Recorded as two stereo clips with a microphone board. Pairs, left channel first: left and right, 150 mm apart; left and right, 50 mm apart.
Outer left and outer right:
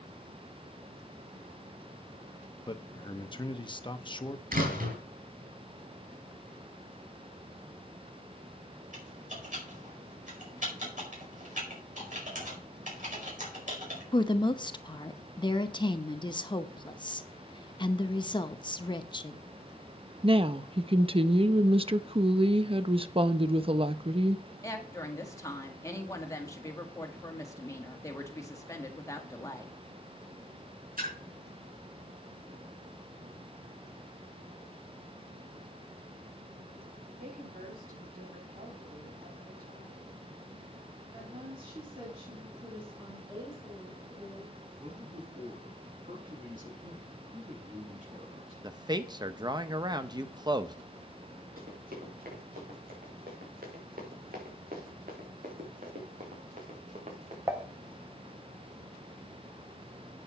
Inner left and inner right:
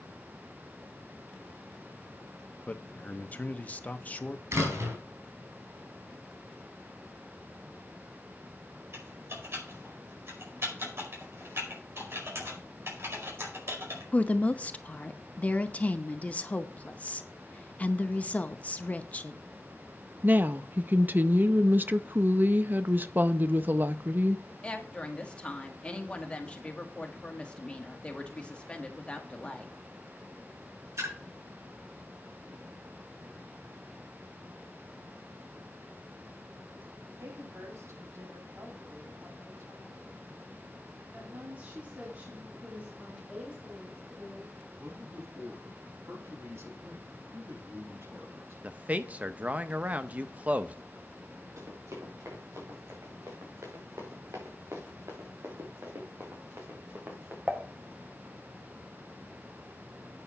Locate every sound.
2.7 s a man speaking: 30° left (ahead or behind), 0.9 m
4.5 s a door slam: 75° right (ahead or behind), 4 m
8.9 s typing on a keyboard: 60° right (ahead or behind), 4.5 m
14.1 s a woman speaking: 30° left (ahead or behind), 0.7 m
20.2 s a woman speaking: 40° right (ahead or behind), 0.5 m
24.6 s a woman speaking: 20° left (ahead or behind), 1.9 m
31.0 s a splash: 75° right (ahead or behind), 4.5 m
37.2 s a woman speaking: 75° right (ahead or behind), 6.5 m
41.1 s a woman speaking: 35° right (ahead or behind), 2.5 m
43.3 s a woman speaking: 25° right (ahead or behind), 3.5 m
44.7 s a man speaking: 65° right (ahead or behind), 6 m
48.6 s a man speaking: 30° right (ahead or behind), 0.6 m
51.6 s running footsteps: 75° right (ahead or behind), 6 m; by 57.4 s 45° right (ahead or behind), 4 m
57.5 s dishes clattering: 15° right (ahead or behind), 1.0 m